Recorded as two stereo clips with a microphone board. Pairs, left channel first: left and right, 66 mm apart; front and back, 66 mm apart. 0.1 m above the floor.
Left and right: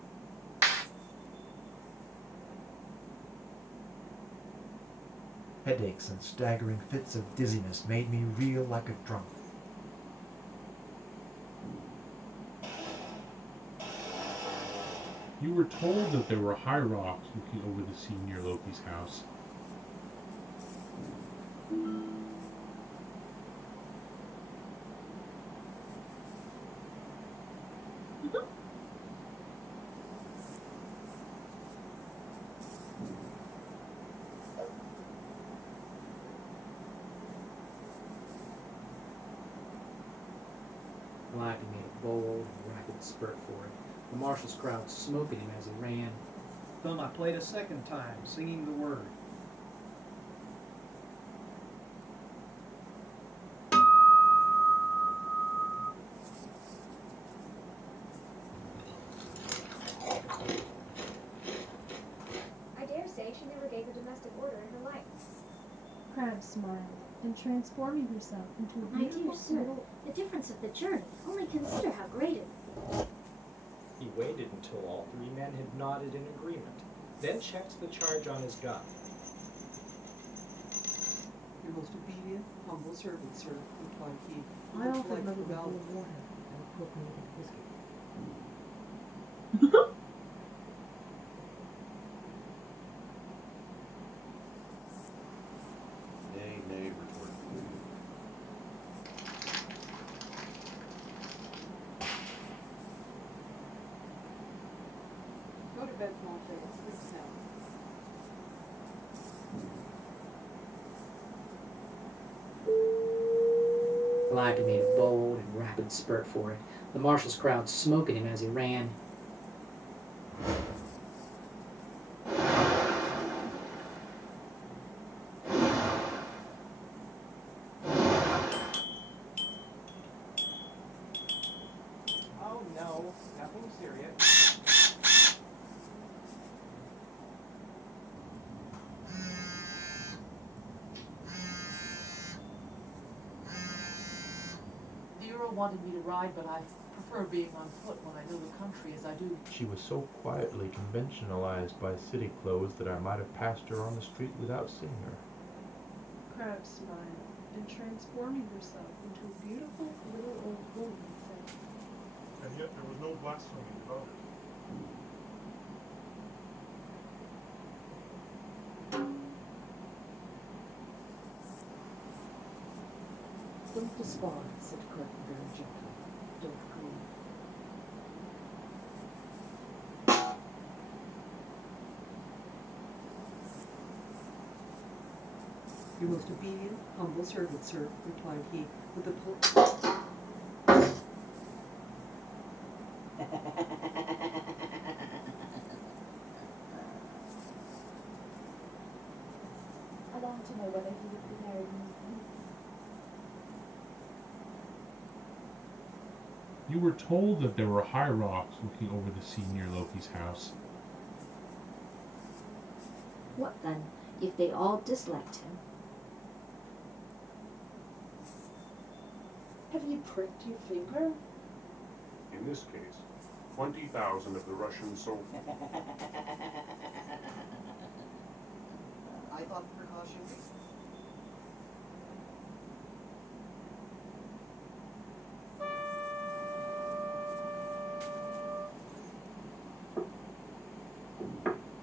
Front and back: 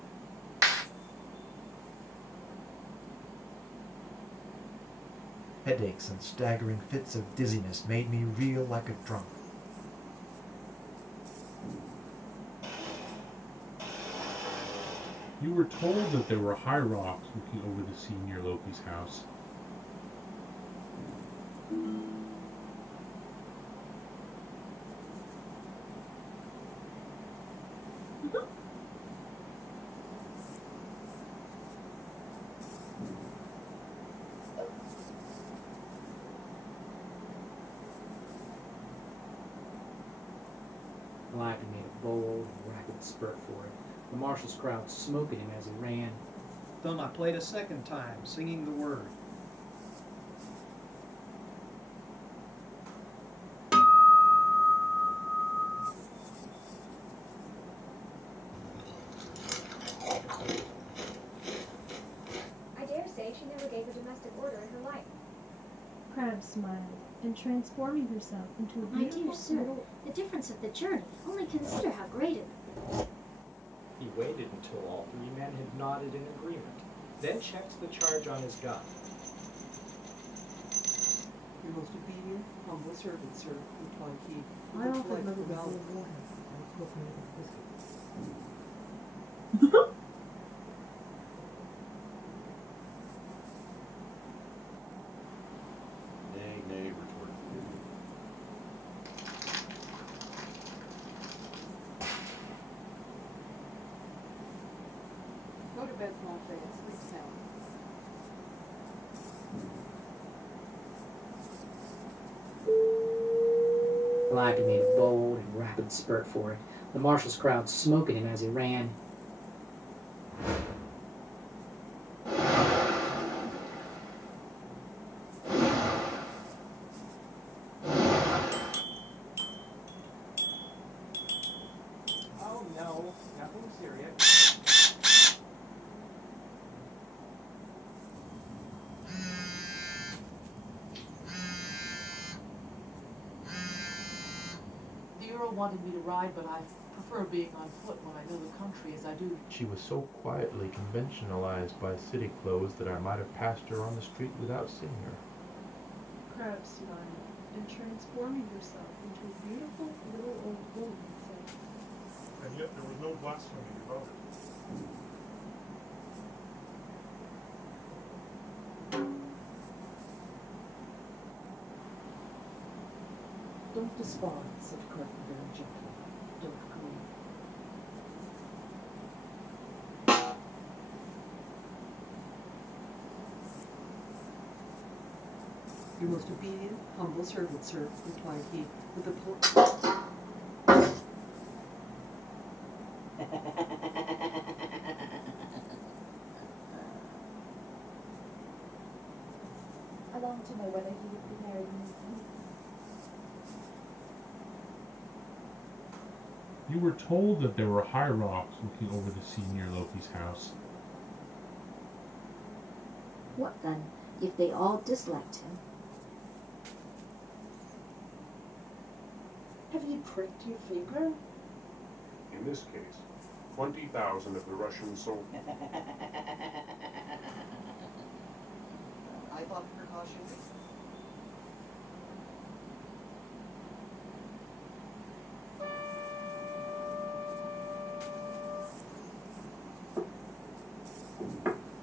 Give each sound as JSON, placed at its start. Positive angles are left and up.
{"t": 0.6, "sound": "a clap", "azimuth_deg": -145, "distance_m": 3.0}
{"t": 5.7, "sound": "a man speaking", "azimuth_deg": 100, "distance_m": 1.1}
{"t": 12.6, "sound": "a blender", "azimuth_deg": -145, "distance_m": 3.0}
{"t": 15.4, "sound": "a man speaking", "azimuth_deg": -40, "distance_m": 1.5}
{"t": 21.7, "sound": "a ringtone", "azimuth_deg": -130, "distance_m": 2.0}
{"t": 28.1, "sound": "a giggle", "azimuth_deg": -20, "distance_m": 0.6}
{"t": 34.6, "sound": "a cowbell", "azimuth_deg": -125, "distance_m": 2.5}
{"t": 41.3, "sound": "a man speaking", "azimuth_deg": -155, "distance_m": 1.5}
{"t": 46.8, "sound": "a man speaking", "azimuth_deg": -100, "distance_m": 1.3}
{"t": 53.7, "sound": "a guitar", "azimuth_deg": 125, "distance_m": 0.8}
{"t": 58.5, "sound": "chewing", "azimuth_deg": 100, "distance_m": 1.1}
{"t": 62.8, "sound": "a woman speaking", "azimuth_deg": -140, "distance_m": 2.0}
{"t": 66.1, "sound": "a woman speaking", "azimuth_deg": -115, "distance_m": 2.5}
{"t": 68.8, "sound": "a woman speaking", "azimuth_deg": -90, "distance_m": 1.6}
{"t": 71.5, "sound": "a zipper", "azimuth_deg": -145, "distance_m": 2.5}
{"t": 74.0, "sound": "a man speaking", "azimuth_deg": -150, "distance_m": 1.7}
{"t": 78.0, "sound": "dishes clattering", "azimuth_deg": -90, "distance_m": 0.9}
{"t": 81.6, "sound": "a woman speaking", "azimuth_deg": 170, "distance_m": 1.9}
{"t": 84.7, "sound": "a woman speaking", "azimuth_deg": 25, "distance_m": 1.4}
{"t": 89.5, "sound": "a giggle", "azimuth_deg": -160, "distance_m": 0.8}
{"t": 96.3, "sound": "a man speaking", "azimuth_deg": -150, "distance_m": 1.7}
{"t": 99.0, "sound": "crumpling", "azimuth_deg": 160, "distance_m": 1.2}
{"t": 102.0, "sound": "a gunshot", "azimuth_deg": 155, "distance_m": 0.7}
{"t": 105.8, "sound": "a woman speaking", "azimuth_deg": -140, "distance_m": 3.0}
{"t": 112.7, "sound": "an alarm", "azimuth_deg": -125, "distance_m": 2.0}
{"t": 114.3, "sound": "a man speaking", "azimuth_deg": 175, "distance_m": 1.5}
{"t": 120.3, "sound": "a whoosh", "azimuth_deg": -125, "distance_m": 3.0}
{"t": 122.2, "sound": "a whoosh", "azimuth_deg": -175, "distance_m": 2.0}
{"t": 128.5, "sound": "a bell", "azimuth_deg": 150, "distance_m": 0.9}
{"t": 132.3, "sound": "a man speaking", "azimuth_deg": 160, "distance_m": 1.6}
{"t": 134.2, "sound": "a drill", "azimuth_deg": -105, "distance_m": 0.5}
{"t": 138.2, "sound": "a phone buzzing", "azimuth_deg": -100, "distance_m": 0.7}
{"t": 145.2, "sound": "a woman speaking", "azimuth_deg": -150, "distance_m": 3.5}
{"t": 149.5, "sound": "a man speaking", "azimuth_deg": 55, "distance_m": 1.1}
{"t": 156.3, "sound": "a woman speaking", "azimuth_deg": 160, "distance_m": 1.9}
{"t": 162.4, "sound": "a man speaking", "azimuth_deg": -130, "distance_m": 3.0}
{"t": 168.9, "sound": "a snare drum", "azimuth_deg": -120, "distance_m": 2.0}
{"t": 173.7, "sound": "a woman speaking", "azimuth_deg": -145, "distance_m": 1.5}
{"t": 180.1, "sound": "a snare drum", "azimuth_deg": -115, "distance_m": 2.0}
{"t": 186.0, "sound": "a woman speaking", "azimuth_deg": 125, "distance_m": 1.5}
{"t": 189.4, "sound": "a thud", "azimuth_deg": 170, "distance_m": 1.7}
{"t": 193.2, "sound": "laughter", "azimuth_deg": -135, "distance_m": 1.9}
{"t": 200.1, "sound": "a woman speaking", "azimuth_deg": 165, "distance_m": 1.7}
{"t": 206.7, "sound": "a man speaking", "azimuth_deg": 5, "distance_m": 1.3}
{"t": 213.4, "sound": "a woman speaking", "azimuth_deg": -175, "distance_m": 2.0}
{"t": 219.7, "sound": "a woman speaking", "azimuth_deg": -150, "distance_m": 3.0}
{"t": 222.3, "sound": "a man speaking", "azimuth_deg": -150, "distance_m": 3.0}
{"t": 225.3, "sound": "laughter", "azimuth_deg": 125, "distance_m": 1.5}
{"t": 229.3, "sound": "a man speaking", "azimuth_deg": -130, "distance_m": 3.0}
{"t": 235.6, "sound": "a trumpet", "azimuth_deg": -175, "distance_m": 2.5}
{"t": 240.0, "sound": "knocking", "azimuth_deg": 175, "distance_m": 0.9}